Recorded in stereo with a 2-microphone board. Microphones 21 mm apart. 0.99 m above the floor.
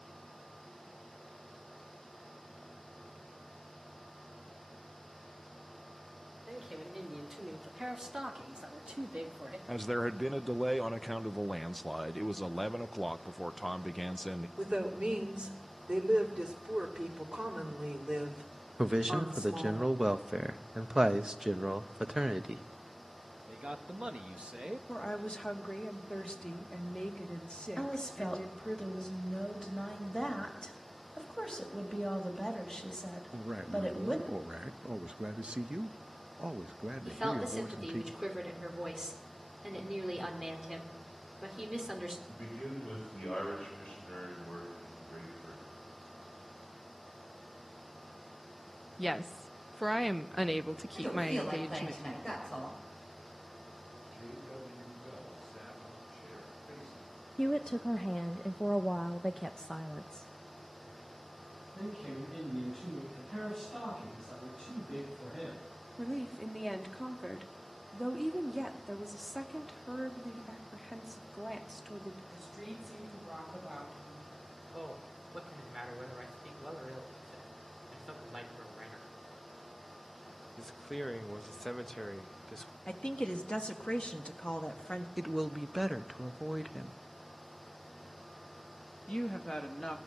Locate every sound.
6.5 s a man speaking: 15° right (ahead or behind), 4 m; by 9.6 s 75° right (ahead or behind), 1.8 m
9.7 s a man speaking: 15° left (ahead or behind), 0.6 m
14.6 s a woman speaking: 70° right (ahead or behind), 2.5 m
18.8 s a man speaking: 40° right (ahead or behind), 0.8 m
23.5 s a man speaking: 65° right (ahead or behind), 1.1 m
24.9 s a woman speaking: 60° left (ahead or behind), 1.5 m
27.8 s a woman speaking: 45° left (ahead or behind), 2 m
33.3 s a man speaking: 55° right (ahead or behind), 0.7 m
37.0 s a woman speaking: 30° right (ahead or behind), 3 m
42.3 s a man speaking: 70° left (ahead or behind), 5 m
49.0 s a woman speaking: 15° left (ahead or behind), 0.5 m
51.0 s a woman speaking: 45° left (ahead or behind), 5.5 m
54.1 s a man speaking: 30° left (ahead or behind), 9 m
57.4 s a woman speaking: 40° left (ahead or behind), 0.6 m
61.8 s a man speaking: 20° left (ahead or behind), 8 m
66.0 s a woman speaking: 5° left (ahead or behind), 1.6 m
72.3 s a woman speaking: 10° right (ahead or behind), 4.5 m
74.7 s a man speaking: 30° right (ahead or behind), 3.5 m
80.6 s a man speaking: 25° left (ahead or behind), 0.9 m
82.9 s a woman speaking: 65° left (ahead or behind), 1.4 m
85.2 s a woman speaking: 10° right (ahead or behind), 0.7 m
89.1 s a woman speaking: 55° left (ahead or behind), 1.5 m